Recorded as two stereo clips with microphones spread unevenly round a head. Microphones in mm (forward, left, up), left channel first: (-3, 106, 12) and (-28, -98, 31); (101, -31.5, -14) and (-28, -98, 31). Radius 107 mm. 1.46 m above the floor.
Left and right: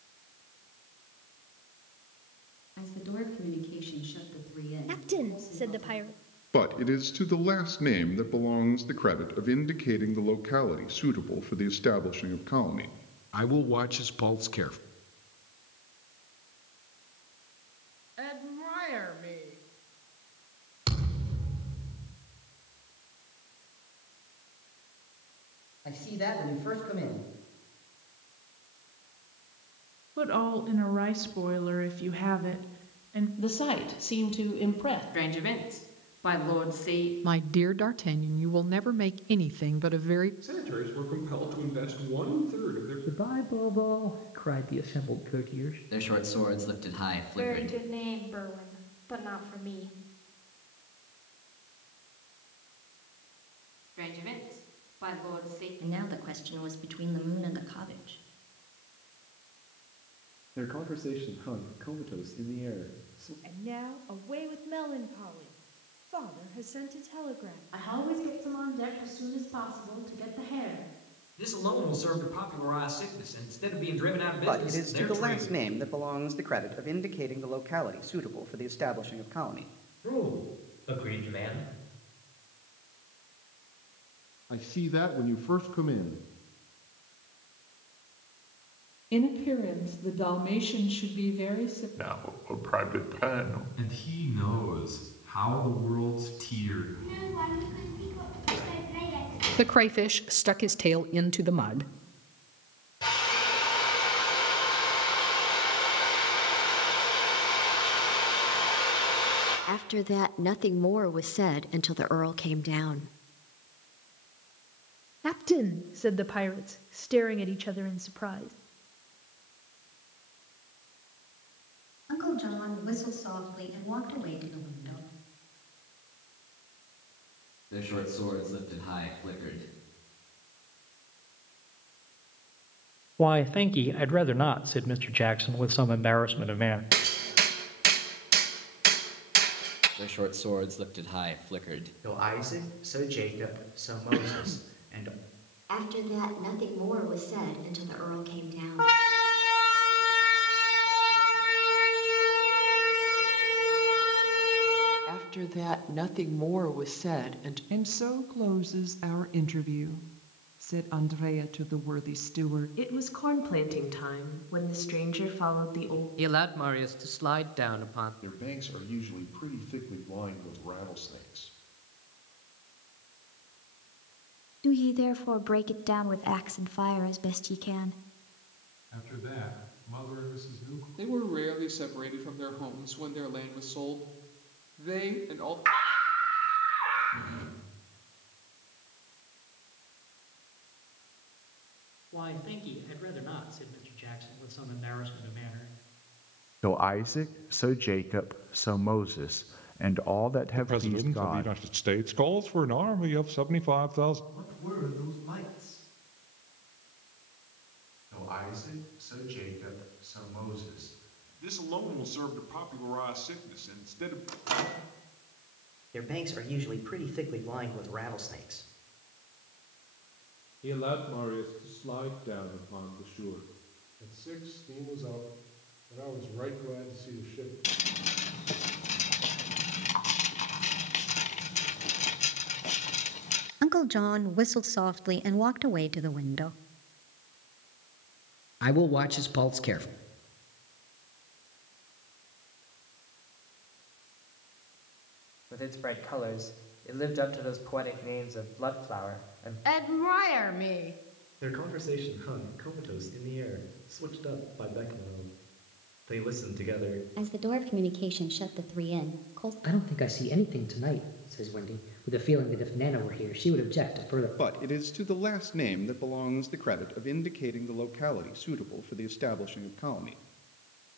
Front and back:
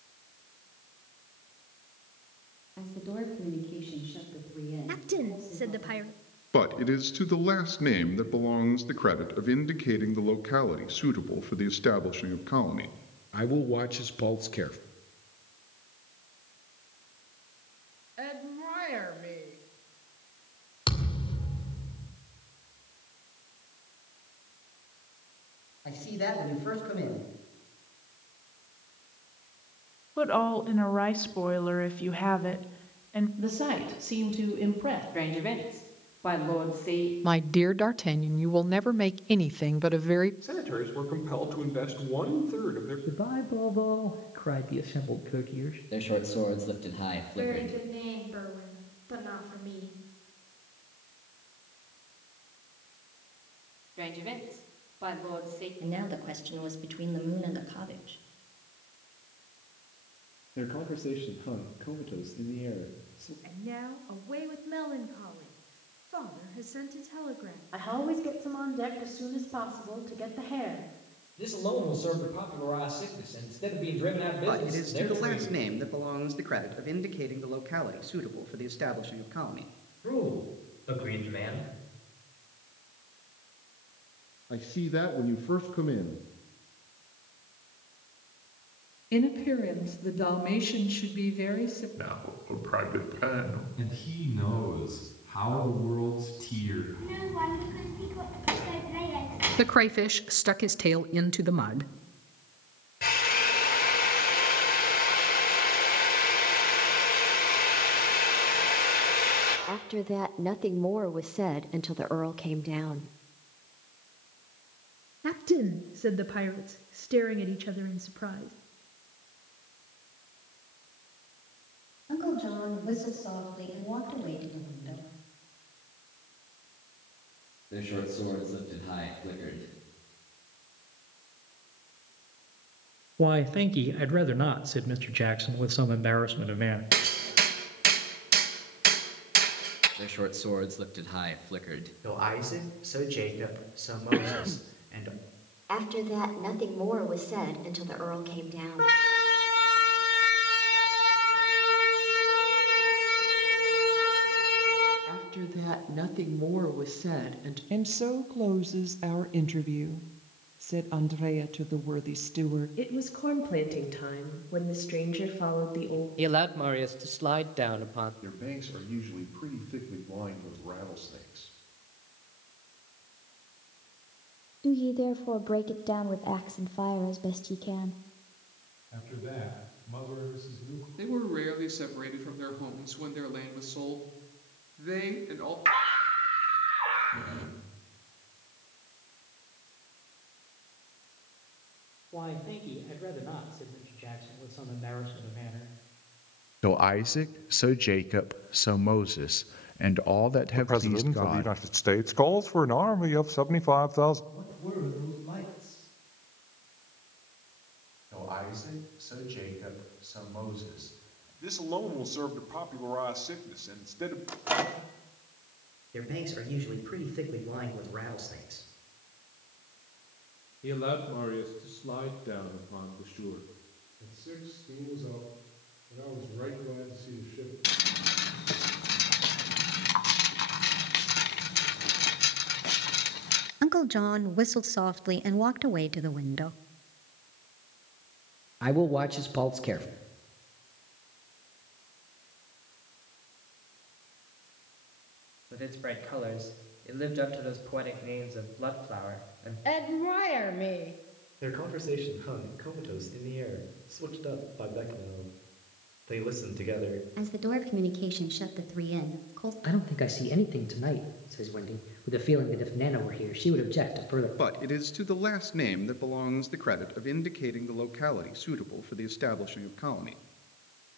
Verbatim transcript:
As the door of communication shut the three in... Captain, said the pirate. But it is to the last name that belongs the credit of indicating the locality suitable for the establishing of colony. I will watch his pulse carefully. Admire me. I see that when you first come in. Put all in a rice boiler if you have it, and the sight seemed to impress. Strange events. My lord see. My dear D'Artagnan, you will never make anything but a very... Senators were compelled to invest one-third of their... Goodbye, Bobo, cried the assembled courtiers. Their short swords lifted high, flickered. Very good name, Berwin, but not for me. Strange events. My lord see. And now the question was between the moon and the cottage. Their conversation hung comatose in the air. So and now, away with melancholy. Father has sent a telegram. I always get some on deck as soon as possible to get the hair. This alone will serve to popularize sickness, and instead of being driven out of business... But it is to the last name that belongs the credit of indicating the locality suitable for the establishing of colony. True, agreed the man. I see that when you first come in. In appearance, the Dalmatian should be very simple. Now, a private pen. And he knows how the world's tear. The crayfish stuck his tail into the mud. After that, nothing more was said until the Earl came down. Captain, said the pirates, staring at each other in surprise. Uncle John whistled softly and walked away to the window. Their short swords lifted high, flickered. Why, thank ye, I'd rather not, said Mister Jackson with some embarrassment of manner. Their short swords lifted high, flickered. So Isaac, so Jacob, so Moses, and... After that, nothing more was said until the Earl came down. After that, nothing more was said, and... And so closes our interview, said Andrea to the worthy steward. It was corn-planting time when the stranger followed the old... He allowed Marius to slide down upon... Their banks are usually pretty thickly lined with rattlesnakes. Do ye therefore break it down with axe and fire as best ye can? After that, Mother and Missus Newcomb... They were rarely separated from their homes when their land was sold. They and all... Why, thank ye, I'd rather not, said Mister Jackson with some embarrassment of manner. So Isaac, so Jacob, so Moses, and all that have pleased God. The President of the United States calls for an army of seventy-five thousand. What were those lights? So Isaac, so Jacob, so Moses. This alone will serve to popularize sickness, and instead of... Their banks are usually pretty thickly lined with rattlesnakes. He allowed Marius to slide down upon the shore. At six, steam was up, and I was right glad to see the ship. Uncle John whistled softly and walked away to the window. I will watch his pulse carefully. With its bright colors, it lived up to those poetic names of Bloodflower and... Admire me! Their conversation hung comatose in the air, switched up by Bechamel. They listened together. As the door of communication shut the three in, Colt... I don't think I see anything tonight, says Wendy, with a feeling that if Nana were here, she would object to further... But it is to the last name that belongs the credit of indicating the locality suitable for the establishing of colony.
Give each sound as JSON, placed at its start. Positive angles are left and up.
{"t": 2.8, "sound": "a woman speaking", "azimuth_deg": 115, "distance_m": 3.0}
{"t": 4.9, "sound": "a woman speaking", "azimuth_deg": -155, "distance_m": 0.9}
{"t": 6.5, "sound": "a man speaking", "azimuth_deg": 35, "distance_m": 1.3}
{"t": 13.3, "sound": "a man speaking", "azimuth_deg": 70, "distance_m": 1.1}
{"t": 18.2, "sound": "a woman speaking", "azimuth_deg": -135, "distance_m": 2.0}
{"t": 20.9, "sound": "a thud", "azimuth_deg": -35, "distance_m": 2.5}
{"t": 25.9, "sound": "a man speaking", "azimuth_deg": 35, "distance_m": 6.5}
{"t": 30.2, "sound": "a woman speaking", "azimuth_deg": -50, "distance_m": 1.9}
{"t": 33.4, "sound": "a woman speaking", "azimuth_deg": 145, "distance_m": 3.5}
{"t": 35.1, "sound": "a woman speaking", "azimuth_deg": 110, "distance_m": 3.5}
{"t": 37.2, "sound": "a woman speaking", "azimuth_deg": -60, "distance_m": 0.6}
{"t": 40.4, "sound": "a man speaking", "azimuth_deg": -60, "distance_m": 4.5}
{"t": 43.1, "sound": "a man speaking", "azimuth_deg": 40, "distance_m": 1.4}
{"t": 45.9, "sound": "a man speaking", "azimuth_deg": 90, "distance_m": 2.5}
{"t": 47.4, "sound": "a woman speaking", "azimuth_deg": 165, "distance_m": 6.0}
{"t": 54.0, "sound": "a woman speaking", "azimuth_deg": -105, "distance_m": 4.5}
{"t": 55.8, "sound": "a woman speaking", "azimuth_deg": -115, "distance_m": 3.0}
{"t": 60.6, "sound": "a man speaking", "azimuth_deg": -10, "distance_m": 2.5}
{"t": 63.4, "sound": "a woman speaking", "azimuth_deg": -155, "distance_m": 2.5}
{"t": 67.7, "sound": "a woman speaking", "azimuth_deg": -80, "distance_m": 4.5}
{"t": 71.4, "sound": "a man speaking", "azimuth_deg": 95, "distance_m": 5.5}
{"t": 74.5, "sound": "a man speaking", "azimuth_deg": -175, "distance_m": 2.0}
{"t": 80.0, "sound": "a man speaking", "azimuth_deg": 40, "distance_m": 7.5}
{"t": 84.5, "sound": "a man speaking", "azimuth_deg": 60, "distance_m": 1.1}
{"t": 89.1, "sound": "a woman speaking", "azimuth_deg": 20, "distance_m": 3.5}
{"t": 92.0, "sound": "a man speaking", "azimuth_deg": 180, "distance_m": 3.0}
{"t": 93.8, "sound": "a man speaking", "azimuth_deg": 100, "distance_m": 9.5}
{"t": 96.9, "sound": "a child speaking", "azimuth_deg": -80, "distance_m": 6.5}
{"t": 99.6, "sound": "a woman speaking", "azimuth_deg": -155, "distance_m": 0.8}
{"t": 103.0, "sound": "a drill", "azimuth_deg": 10, "distance_m": 4.5}
{"t": 109.7, "sound": "a woman speaking", "azimuth_deg": 120, "distance_m": 0.5}
{"t": 115.2, "sound": "a woman speaking", "azimuth_deg": 175, "distance_m": 0.8}
{"t": 122.1, "sound": "a woman speaking", "azimuth_deg": 95, "distance_m": 9.5}
{"t": 127.7, "sound": "a man speaking", "azimuth_deg": 70, "distance_m": 4.5}
{"t": 133.2, "sound": "a man speaking", "azimuth_deg": 165, "distance_m": 1.1}
{"t": 136.9, "sound": "hammering", "azimuth_deg": -140, "distance_m": 1.7}
{"t": 140.0, "sound": "a man speaking", "azimuth_deg": -160, "distance_m": 1.5}
{"t": 142.0, "sound": "a man speaking", "azimuth_deg": -140, "distance_m": 4.5}
{"t": 144.1, "sound": "a cough", "azimuth_deg": -70, "distance_m": 1.0}
{"t": 145.7, "sound": "a woman speaking", "azimuth_deg": -75, "distance_m": 6.0}
{"t": 148.8, "sound": "a siren", "azimuth_deg": 65, "distance_m": 2.5}
{"t": 155.1, "sound": "a woman speaking", "azimuth_deg": 175, "distance_m": 2.0}
{"t": 157.7, "sound": "a woman speaking", "azimuth_deg": -110, "distance_m": 1.0}
{"t": 162.8, "sound": "a woman speaking", "azimuth_deg": 70, "distance_m": 2.5}
{"t": 166.2, "sound": "a man speaking", "azimuth_deg": -105, "distance_m": 1.2}
{"t": 168.2, "sound": "a man speaking", "azimuth_deg": 145, "distance_m": 3.0}
{"t": 174.6, "sound": "a woman speaking", "azimuth_deg": 95, "distance_m": 1.0}
{"t": 178.9, "sound": "a man speaking", "azimuth_deg": 85, "distance_m": 8.0}
{"t": 181.0, "sound": "a man speaking", "azimuth_deg": -160, "distance_m": 2.5}
{"t": 185.7, "sound": "a scream", "azimuth_deg": -105, "distance_m": 5.0}
{"t": 192.1, "sound": "a man speaking", "azimuth_deg": 110, "distance_m": 4.0}
{"t": 196.6, "sound": "a man speaking", "azimuth_deg": 0, "distance_m": 0.5}
{"t": 200.6, "sound": "a man speaking", "azimuth_deg": -50, "distance_m": 0.6}
{"t": 204.3, "sound": "a man speaking", "azimuth_deg": 90, "distance_m": 7.5}
{"t": 208.1, "sound": "a man speaking", "azimuth_deg": -95, "distance_m": 9.5}
{"t": 211.4, "sound": "a man speaking", "azimuth_deg": -85, "distance_m": 3.0}
{"t": 214.3, "sound": "a microwave", "azimuth_deg": -80, "distance_m": 2.5}
{"t": 215.9, "sound": "a man speaking", "azimuth_deg": 180, "distance_m": 4.0}
{"t": 220.6, "sound": "a man speaking", "azimuth_deg": 25, "distance_m": 2.0}
{"t": 224.0, "sound": "a man speaking", "azimuth_deg": -175, "distance_m": 5.0}
{"t": 227.6, "sound": "dripping", "azimuth_deg": 25, "distance_m": 0.6}
{"t": 233.6, "sound": "a woman speaking", "azimuth_deg": -140, "distance_m": 0.6}
{"t": 238.6, "sound": "a man speaking", "azimuth_deg": 120, "distance_m": 1.1}
{"t": 245.5, "sound": "a man speaking", "azimuth_deg": 160, "distance_m": 3.0}
{"t": 249.7, "sound": "a woman speaking", "azimuth_deg": 85, "distance_m": 1.7}
{"t": 251.4, "sound": "a man speaking", "azimuth_deg": -130, "distance_m": 4.5}
{"t": 257.2, "sound": "a woman speaking", "azimuth_deg": -160, "distance_m": 2.0}
{"t": 259.6, "sound": "a man speaking", "azimuth_deg": 35, "distance_m": 1.4}
{"t": 264.4, "sound": "a man speaking", "azimuth_deg": 25, "distance_m": 1.2}